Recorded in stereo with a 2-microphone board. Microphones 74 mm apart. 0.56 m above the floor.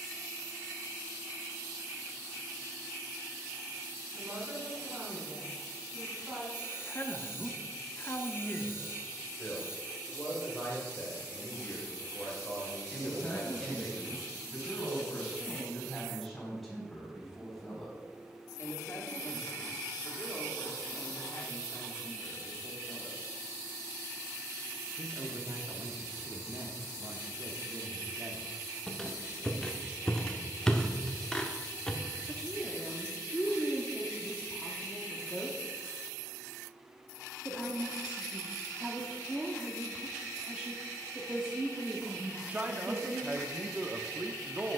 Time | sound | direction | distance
4.1 | a woman speaking | 40° right (ahead or behind) | 4.5 m
6.5 | a man speaking | 35° left (ahead or behind) | 0.7 m
9.4 | a man speaking | 20° left (ahead or behind) | 1.8 m
12.9 | a woman speaking | 5° left (ahead or behind) | 3.5 m
18.6 | a woman speaking | 45° left (ahead or behind) | 1.6 m
25.0 | a man speaking | 45° right (ahead or behind) | 1.1 m
28.9 | a squeak | 10° left (ahead or behind) | 0.8 m
32.3 | a woman speaking | 20° left (ahead or behind) | 0.9 m
37.5 | a woman speaking | 10° right (ahead or behind) | 1.0 m
42.5 | a man speaking | 20° right (ahead or behind) | 0.6 m